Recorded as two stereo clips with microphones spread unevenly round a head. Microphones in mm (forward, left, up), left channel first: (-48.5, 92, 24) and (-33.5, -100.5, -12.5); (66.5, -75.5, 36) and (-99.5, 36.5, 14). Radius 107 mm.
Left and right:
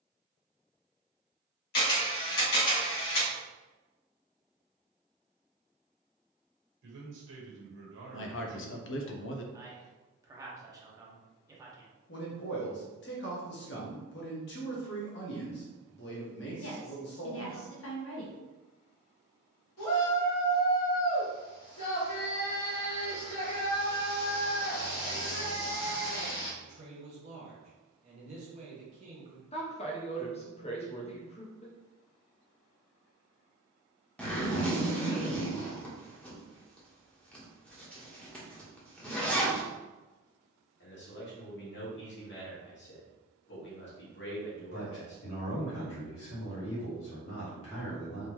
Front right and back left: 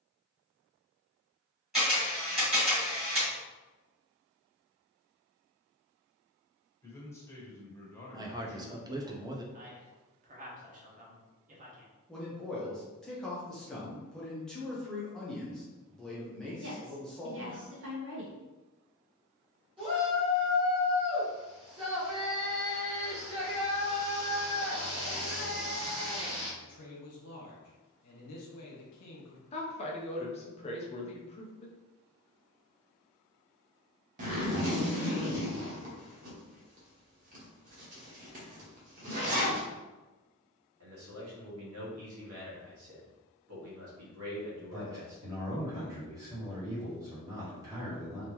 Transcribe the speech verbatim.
My heart is uplifted more than I perhaps I shall come if I can. When it boils, take off the scum, put in two or three onions, a blade of mace, a Yes, little and salt and ask if pepper. I'm ready. Woo! Selfish! Check it out! It's The train was large, and in this way the king could Cockfighting odor, some praiseworthy improvement. And the selection will be no easy matter, I said. But we must be brave and do our But best. in our own country, similar evils are not entirely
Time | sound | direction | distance
1.7 | a camera shutter | 55° left | 2.0 m
6.8 | a man speaking | 110° right | 1.3 m
8.1 | a man speaking | 85° left | 0.5 m
9.5 | a man speaking | 160° right | 1.0 m
12.1 | a man speaking | 55° left | 1.0 m
16.6 | a woman speaking | 110° left | 1.2 m
19.8 | a shout | 80° left | 1.6 m
26.6 | a man speaking | 25° right | 1.1 m
29.5 | a woman speaking | 30° left | 0.6 m
34.2 | a zipper | 150° left | 1.0 m
40.8 | a man speaking | 120° left | 1.5 m
44.7 | a man speaking | 70° left | 1.7 m